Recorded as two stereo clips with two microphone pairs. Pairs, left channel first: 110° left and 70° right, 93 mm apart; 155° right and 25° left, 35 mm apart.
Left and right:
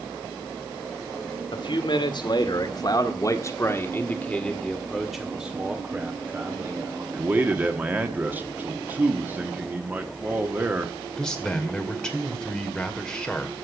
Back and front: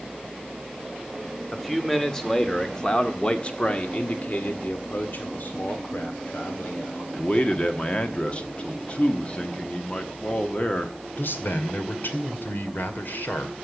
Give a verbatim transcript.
A few minutes later, a cloud of white spray indicated the approach of a small craft traveling out. I waited at my address until two, thinking he might fall there. Just then, there were two or three rather sharp,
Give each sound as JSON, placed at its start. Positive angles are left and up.
{"t": 1.5, "sound": "a man speaking", "azimuth_deg": 120, "distance_m": 2.0}
{"t": 7.1, "sound": "a man speaking", "azimuth_deg": -130, "distance_m": 1.4}
{"t": 11.2, "sound": "a man speaking", "azimuth_deg": -170, "distance_m": 2.5}